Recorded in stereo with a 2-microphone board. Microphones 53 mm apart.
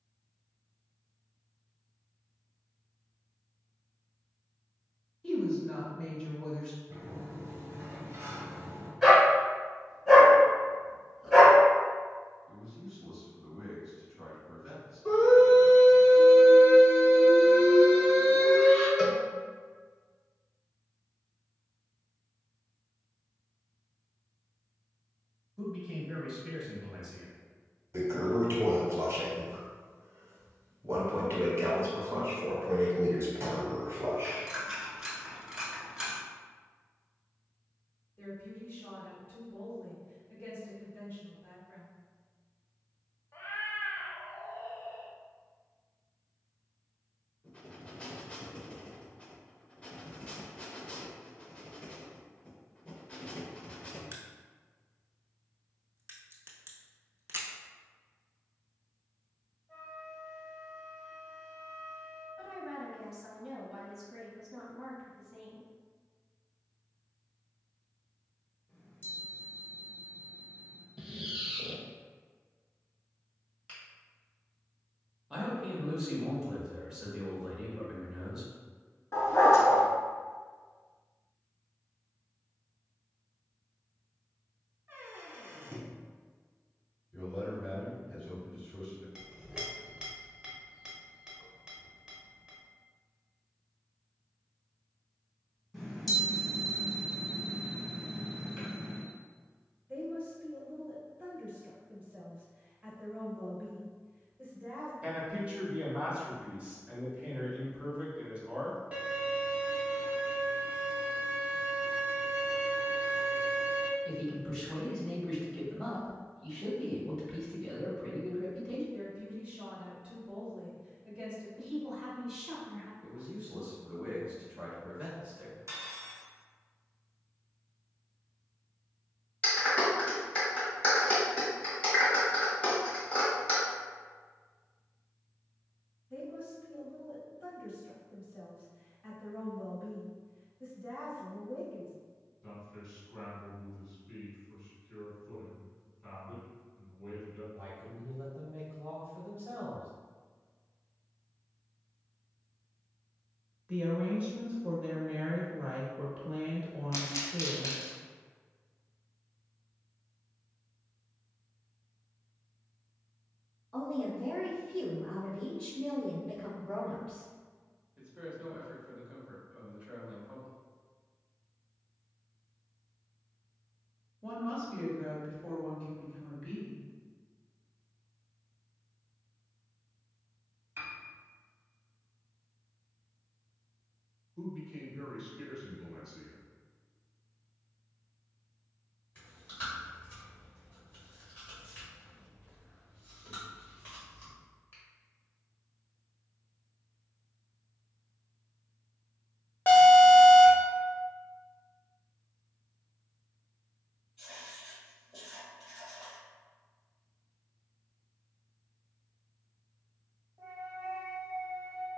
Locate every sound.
5.2 s a woman speaking: 15° left (ahead or behind), 0.9 m
6.9 s a sliding door: 60° right (ahead or behind), 1.1 m
9.0 s a dog barking: 5° right (ahead or behind), 1.3 m
12.5 s a man speaking: 5° right (ahead or behind), 1.9 m
15.1 s a scream: 15° left (ahead or behind), 0.9 m
19.0 s a cowbell: 10° right (ahead or behind), 0.5 m
25.6 s a man speaking: 5° right (ahead or behind), 1.1 m
27.9 s a toilet flushing: 60° right (ahead or behind), 0.9 m
34.2 s a dropped coin: 10° right (ahead or behind), 0.7 m
38.2 s a woman speaking: 40° left (ahead or behind), 1.7 m
43.3 s a cat meowing: 55° left (ahead or behind), 0.6 m
47.4 s breathing: 25° left (ahead or behind), 0.5 m
54.1 s a crack: 55° right (ahead or behind), 0.6 m
59.7 s a flute: 10° left (ahead or behind), 1.4 m
62.4 s a woman speaking: 5° right (ahead or behind), 1.6 m
68.7 s a chime: 40° left (ahead or behind), 1.1 m
71.0 s a squeak: 10° right (ahead or behind), 0.5 m
73.7 s a finger snap: 25° left (ahead or behind), 1.4 m
75.3 s a man speaking: 10° right (ahead or behind), 0.9 m
79.1 s a dog barking: 60° left (ahead or behind), 0.9 m
84.9 s a squeak: 45° right (ahead or behind), 0.7 m
87.1 s a man speaking: 10° left (ahead or behind), 1.8 m
89.2 s a clink: 15° right (ahead or behind), 0.6 m
95.7 s a chime: 5° left (ahead or behind), 1.9 m
99.9 s a woman speaking: 25° right (ahead or behind), 1.0 m
105.0 s a man speaking: 20° right (ahead or behind), 1.0 m
108.9 s a violin: 25° right (ahead or behind), 0.7 m
114.0 s a man speaking: 10° left (ahead or behind), 1.4 m
118.9 s a woman speaking: 20° right (ahead or behind), 1.0 m
121.6 s a woman speaking: 10° right (ahead or behind), 0.8 m
123.0 s a man speaking: 20° right (ahead or behind), 1.1 m
125.7 s cutlery clinking: 70° right (ahead or behind), 1.1 m
129.4 s a clap: 25° left (ahead or behind), 1.3 m
136.1 s a woman speaking: 45° left (ahead or behind), 1.6 m
142.4 s a man speaking: centre (ahead or behind), 1.8 m
147.5 s a man speaking: 45° right (ahead or behind), 1.3 m
153.7 s a woman speaking: 25° right (ahead or behind), 0.9 m
156.9 s a pop: 80° left, 1.1 m
163.7 s a woman speaking: 15° left (ahead or behind), 1.4 m
168.0 s a man speaking: 25° right (ahead or behind), 0.9 m
174.2 s a woman speaking: 20° left (ahead or behind), 1.0 m
180.8 s a piano: 50° right (ahead or behind), 0.7 m
184.4 s a man speaking: 10° right (ahead or behind), 0.9 m
189.2 s chewing: 30° left (ahead or behind), 1.6 m
194.7 s a finger snap: 45° left (ahead or behind), 1.0 m
199.7 s an alarm: 40° left (ahead or behind), 0.6 m
204.2 s writing: centre (ahead or behind), 1.4 m
210.4 s a flute: 60° right (ahead or behind), 0.7 m